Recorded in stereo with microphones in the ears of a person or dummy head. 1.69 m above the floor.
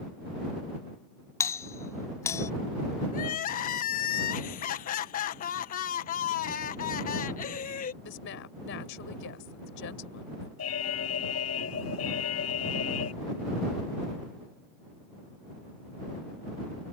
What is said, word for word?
This map naturally guessed that the gentleman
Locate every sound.
1.4 s a doorbell: 15° left (ahead or behind)
3.1 s crying: 45° left (ahead or behind)
8.0 s a woman speaking: 70° left (ahead or behind)
10.6 s an alarm: 90° left